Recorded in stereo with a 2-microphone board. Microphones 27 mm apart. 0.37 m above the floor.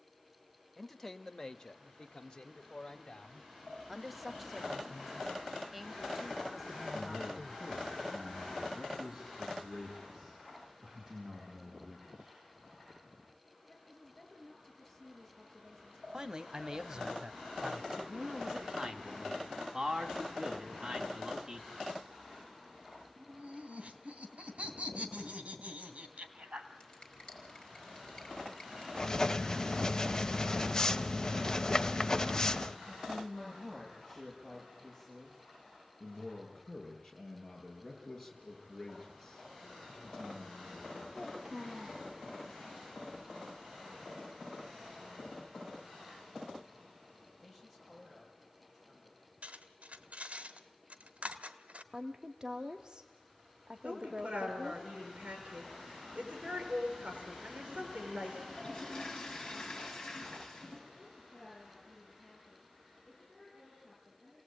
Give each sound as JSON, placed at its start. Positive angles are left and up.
{"t": 0.8, "sound": "a man speaking", "side_deg": 5, "distance_m": 1.1}
{"t": 3.9, "sound": "a woman speaking", "side_deg": 0, "distance_m": 1.1}
{"t": 6.9, "sound": "a man speaking", "side_deg": -15, "distance_m": 4.0}
{"t": 13.7, "sound": "a woman speaking", "side_deg": 35, "distance_m": 6.5}
{"t": 16.1, "sound": "a man speaking", "side_deg": -25, "distance_m": 1.0}
{"t": 17.9, "sound": "a man speaking", "side_deg": -20, "distance_m": 3.0}
{"t": 23.2, "sound": "laughter", "side_deg": -55, "distance_m": 3.0}
{"t": 26.8, "sound": "a finger snap", "side_deg": 35, "distance_m": 5.0}
{"t": 29.0, "sound": "writing", "side_deg": 25, "distance_m": 0.6}
{"t": 32.9, "sound": "a man speaking", "side_deg": 10, "distance_m": 7.0}
{"t": 36.0, "sound": "a man speaking", "side_deg": 30, "distance_m": 8.0}
{"t": 41.1, "sound": "a child speaking", "side_deg": -15, "distance_m": 6.0}
{"t": 47.4, "sound": "a man speaking", "side_deg": 0, "distance_m": 9.5}
{"t": 49.4, "sound": "cutlery clinking", "side_deg": -60, "distance_m": 1.2}
{"t": 51.9, "sound": "a woman speaking", "side_deg": -30, "distance_m": 1.2}
{"t": 53.8, "sound": "a woman speaking", "side_deg": -50, "distance_m": 6.0}
{"t": 58.5, "sound": "a toilet flushing", "side_deg": 35, "distance_m": 6.0}
{"t": 61.0, "sound": "a woman speaking", "side_deg": 30, "distance_m": 9.5}